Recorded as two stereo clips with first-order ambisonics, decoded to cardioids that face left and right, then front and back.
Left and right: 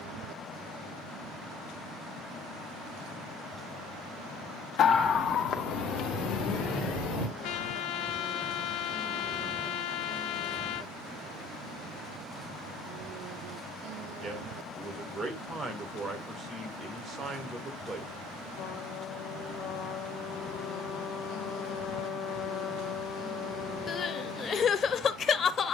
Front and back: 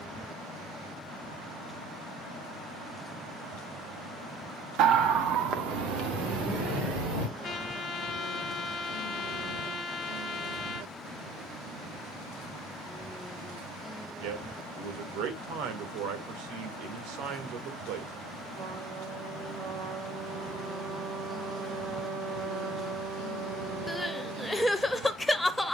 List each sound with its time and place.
4.8 s a scream: 150° left, 1.0 m; by 7.3 s 140° left, 3.5 m
7.4 s a trumpet: 70° left, 1.0 m
14.2 s a man speaking: 165° right, 1.9 m
18.6 s a trumpet: 140° left, 1.6 m
23.9 s crying: 75° left, 0.5 m